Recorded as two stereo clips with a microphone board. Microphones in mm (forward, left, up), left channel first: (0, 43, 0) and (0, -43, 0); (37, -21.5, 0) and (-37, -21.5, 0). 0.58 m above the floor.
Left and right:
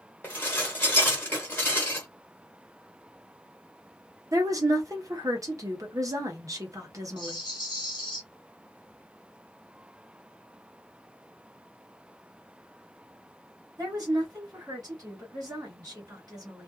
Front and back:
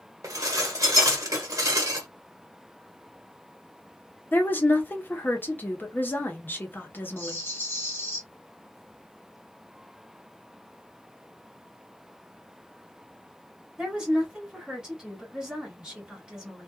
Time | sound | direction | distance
0.2 | dishes clattering | 150° left | 1.1 m
4.3 | a woman speaking | 55° right | 0.9 m
7.2 | a rattle | 60° left | 1.1 m
13.8 | a woman speaking | 105° right | 1.7 m